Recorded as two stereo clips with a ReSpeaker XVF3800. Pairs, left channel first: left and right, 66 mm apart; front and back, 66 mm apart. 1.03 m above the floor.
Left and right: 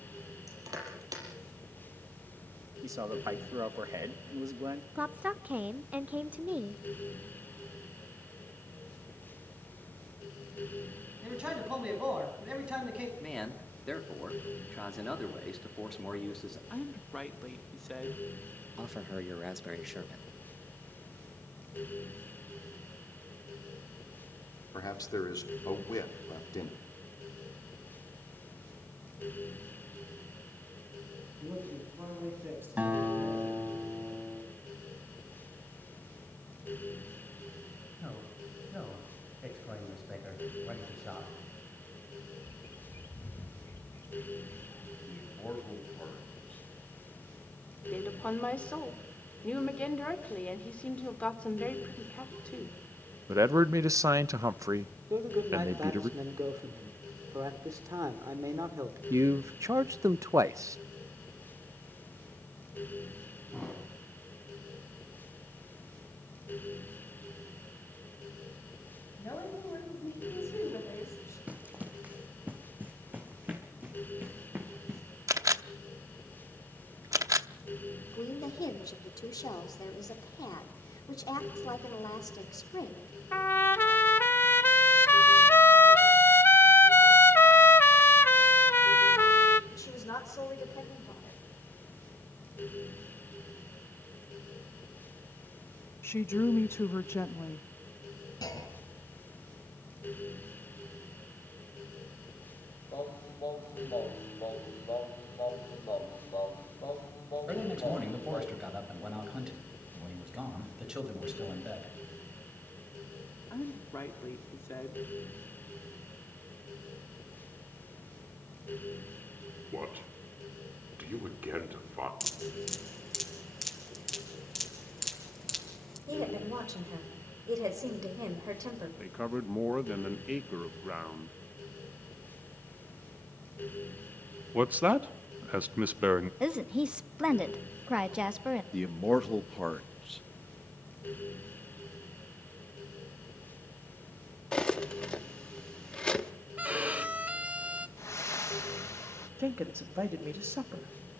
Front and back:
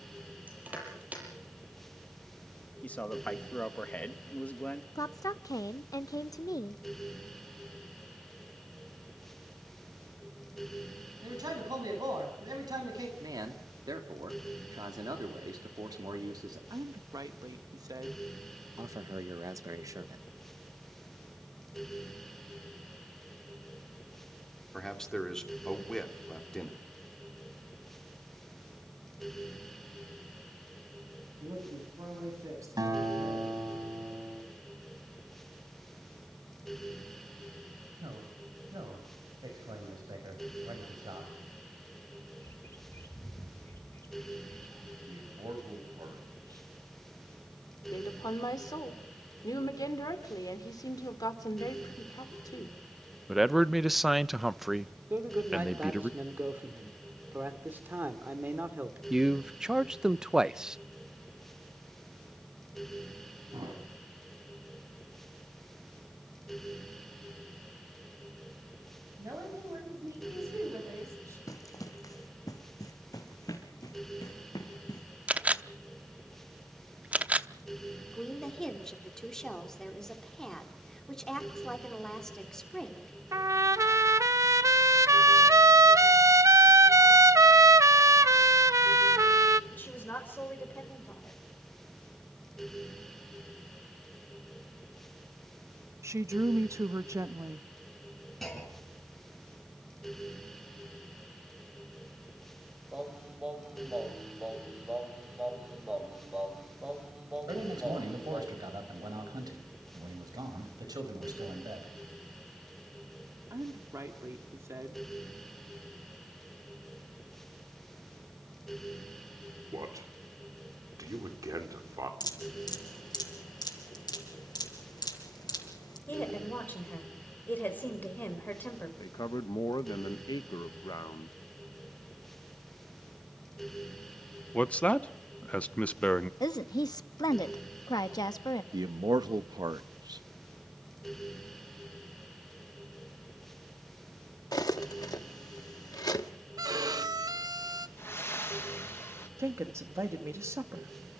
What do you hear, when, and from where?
0.5 s crushing: 115° right, 7.5 m
2.8 s a man speaking: 65° right, 1.7 m
5.0 s a woman speaking: 25° right, 0.5 m
11.2 s a man speaking: 160° right, 8.5 m
13.2 s a man speaking: 175° left, 3 m
16.7 s a woman speaking: 175° left, 1.5 m
18.8 s a man speaking: 175° right, 1.0 m
24.7 s a man speaking: 85° left, 3 m
31.4 s a man speaking: 145° right, 7 m
32.8 s a guitar: 155° right, 4 m
38.0 s a man speaking: 175° right, 5.5 m
42.4 s a bird: 45° left, 2 m
45.1 s a man speaking: 165° left, 6.5 m
47.9 s a woman speaking: 20° left, 2.5 m
53.3 s a man speaking: 95° right, 0.7 m
55.1 s a man speaking: 115° right, 2.5 m
59.1 s a man speaking: 100° right, 0.6 m
63.5 s a thud: 175° left, 5 m
69.2 s a woman speaking: 140° left, 7 m
71.5 s running footsteps: 25° right, 2.5 m; by 75.0 s 30° right, 5.5 m
75.3 s a camera shutter: 110° right, 0.8 m
78.1 s a woman speaking: 85° left, 3.5 m
83.3 s a trumpet: 145° left, 0.8 m
89.7 s a woman speaking: 65° left, 4.5 m
96.0 s a woman speaking: 140° left, 0.7 m
98.4 s a clunk: 90° left, 5 m
102.9 s singing: 105° left, 3 m
107.5 s a man speaking: 165° right, 5.5 m
113.5 s a woman speaking: 140° left, 1.9 m
119.7 s a man speaking: 150° right, 3 m
122.2 s dripping: straight ahead, 5.5 m
126.1 s a woman speaking: 60° right, 5 m
129.0 s a man speaking: 5° right, 0.6 m
134.5 s a man speaking: 55° right, 0.7 m
136.4 s a woman speaking: 15° right, 1.1 m
138.7 s a man speaking: 175° left, 0.8 m
144.5 s cutlery clinking: 15° left, 1.0 m
146.6 s a violin: 155° right, 0.7 m
148.0 s breathing: 50° left, 1.0 m
149.4 s a woman speaking: 135° right, 2 m